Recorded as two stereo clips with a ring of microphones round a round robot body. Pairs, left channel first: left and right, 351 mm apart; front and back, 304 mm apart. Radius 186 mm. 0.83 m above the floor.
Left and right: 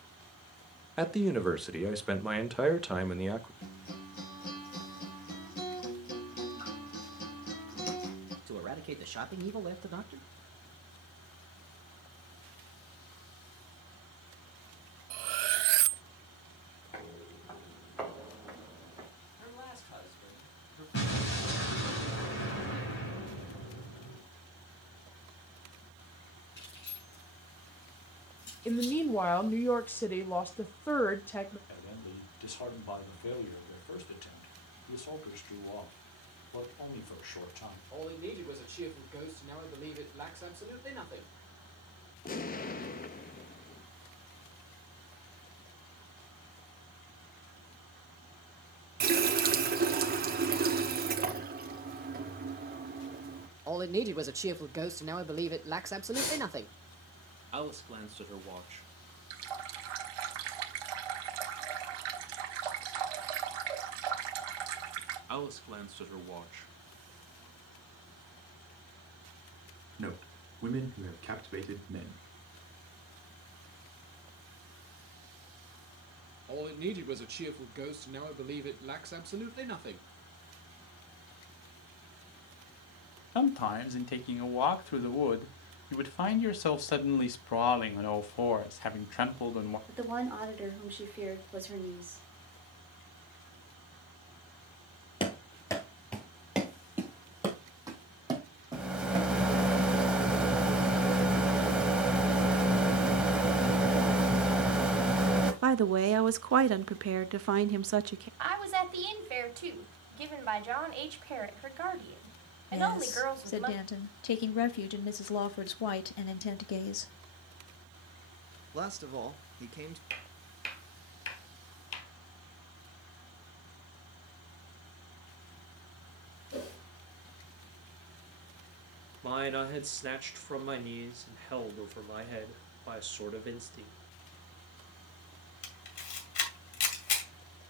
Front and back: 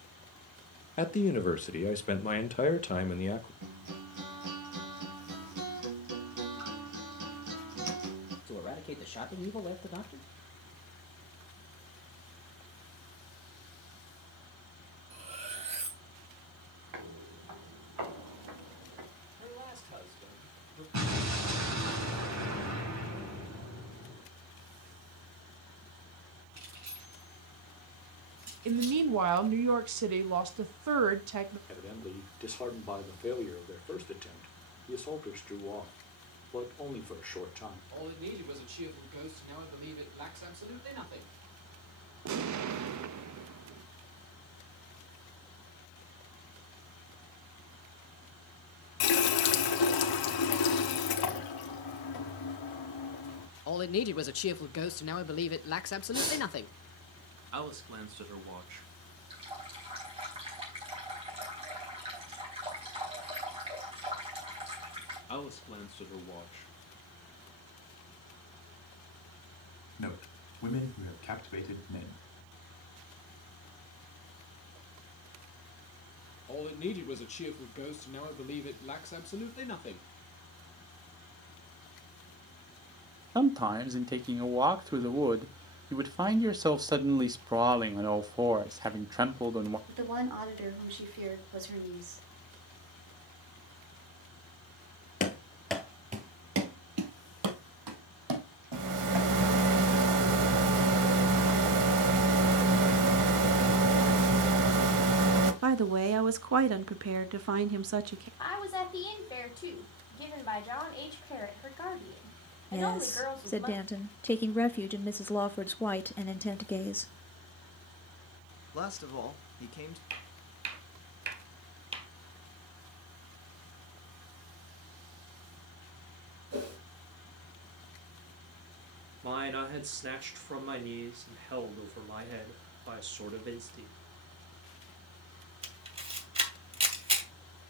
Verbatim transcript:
At the university, I spent my entire time in the aqua... To eradicate the shopping evil, asked the doctor? Her last husband... In the meanwhile, New York City lost a third tech... Evidently, disheartened by the failure of their first attempt, the assaulters drew off, but only for a short time. All it needed was a cheerful ghost, and now I believe it lacks absolutely nothing. All it needed was a cheerful ghost, and now I believe it lacks absolutely nothing. Alice glanced at her watch. Alice glanced at her watch. Note: women who have captivated men. All it needed was a cheerful ghost, and now I believe it lacks absolutely nothing. Sometimes, in taking a walk through the wood, you would find yourself suddenly sprawling on all fours, having trampled on one... But the one auditor whom she feared was her niece. By the way, I was quite unprepared to find him such a... I was at the inn fair, too, given by John H. Parrott, her guardian. Yes, said Danton, taking refuge in Missus Lawford's white and intent gaze. Last of all, he came to... Mine I had snatched from my knees and held over my head by a sort of instinct.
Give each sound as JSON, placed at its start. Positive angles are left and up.
{"t": 1.0, "sound": "a man speaking", "azimuth_deg": 0, "distance_m": 1.0}
{"t": 3.6, "sound": "a guitar", "azimuth_deg": 155, "distance_m": 4.5}
{"t": 8.5, "sound": "a man speaking", "azimuth_deg": -65, "distance_m": 0.9}
{"t": 15.1, "sound": "cutlery clinking", "azimuth_deg": -110, "distance_m": 0.5}
{"t": 16.9, "sound": "footsteps", "azimuth_deg": 165, "distance_m": 3.5}
{"t": 19.4, "sound": "a man speaking", "azimuth_deg": 115, "distance_m": 5.0}
{"t": 20.9, "sound": "an explosion", "azimuth_deg": 150, "distance_m": 5.0}
{"t": 26.6, "sound": "keys jangling", "azimuth_deg": 150, "distance_m": 6.0}
{"t": 28.6, "sound": "a woman speaking", "azimuth_deg": 175, "distance_m": 0.8}
{"t": 31.7, "sound": "a man speaking", "azimuth_deg": 85, "distance_m": 3.0}
{"t": 37.9, "sound": "a man speaking", "azimuth_deg": -175, "distance_m": 4.0}
{"t": 42.2, "sound": "an explosion", "azimuth_deg": 155, "distance_m": 0.7}
{"t": 49.0, "sound": "a running tap", "azimuth_deg": -25, "distance_m": 1.0}
{"t": 53.7, "sound": "a man speaking", "azimuth_deg": -10, "distance_m": 0.7}
{"t": 56.1, "sound": "breathing", "azimuth_deg": 105, "distance_m": 5.0}
{"t": 57.5, "sound": "a man speaking", "azimuth_deg": -160, "distance_m": 1.4}
{"t": 59.3, "sound": "a running tap", "azimuth_deg": -105, "distance_m": 1.4}
{"t": 65.3, "sound": "a man speaking", "azimuth_deg": -70, "distance_m": 1.4}
{"t": 70.0, "sound": "a man speaking", "azimuth_deg": -35, "distance_m": 2.5}
{"t": 76.5, "sound": "a man speaking", "azimuth_deg": -50, "distance_m": 1.0}
{"t": 83.3, "sound": "a man speaking", "azimuth_deg": 100, "distance_m": 1.1}
{"t": 89.9, "sound": "a woman speaking", "azimuth_deg": -175, "distance_m": 3.0}
{"t": 95.2, "sound": "running footsteps", "azimuth_deg": 30, "distance_m": 0.9}
{"t": 98.7, "sound": "a rattle", "azimuth_deg": -175, "distance_m": 0.9}
{"t": 105.6, "sound": "a woman speaking", "azimuth_deg": -140, "distance_m": 0.6}
{"t": 108.4, "sound": "a woman speaking", "azimuth_deg": -80, "distance_m": 1.9}
{"t": 112.7, "sound": "a woman speaking", "azimuth_deg": 85, "distance_m": 1.0}
{"t": 118.7, "sound": "a man speaking", "azimuth_deg": -35, "distance_m": 0.9}
{"t": 120.1, "sound": "footsteps", "azimuth_deg": -145, "distance_m": 1.2}
{"t": 126.5, "sound": "a whoosh", "azimuth_deg": 145, "distance_m": 4.0}
{"t": 129.2, "sound": "a man speaking", "azimuth_deg": -140, "distance_m": 1.3}
{"t": 135.6, "sound": "a camera shutter", "azimuth_deg": 110, "distance_m": 2.5}